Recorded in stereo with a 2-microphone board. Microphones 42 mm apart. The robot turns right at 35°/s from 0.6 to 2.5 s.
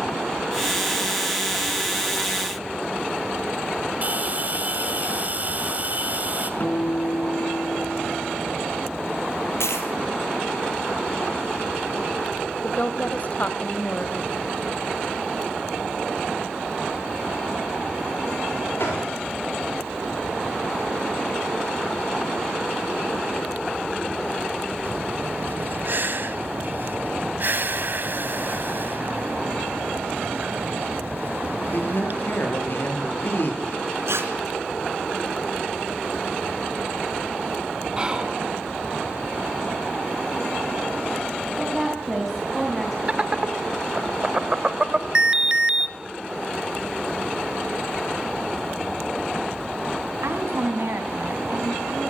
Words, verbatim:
Don't let us talk anymore. You don't care what the end will be. The last place.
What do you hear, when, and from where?
4.0 s a bell: 40° right (ahead or behind), 1.7 m
6.6 s a guitar: 50° left (ahead or behind), 4.5 m
9.6 s a dropped coin: 85° left, 3.5 m
12.6 s a woman speaking: 35° left (ahead or behind), 1.9 m
18.8 s a gunshot: 65° left (ahead or behind), 8.5 m
24.9 s breathing: 55° right (ahead or behind), 0.9 m
31.7 s a man speaking: 55° left (ahead or behind), 6.5 m
34.1 s tearing paper: 75° right (ahead or behind), 3.5 m
38.0 s whispering: 20° right (ahead or behind), 3 m
41.6 s a woman speaking: 5° right (ahead or behind), 3 m
43.1 s laughter: 25° right (ahead or behind), 1.0 m
45.1 s an alarm: 20° right (ahead or behind), 0.8 m
50.2 s a woman speaking: 70° right (ahead or behind), 2.5 m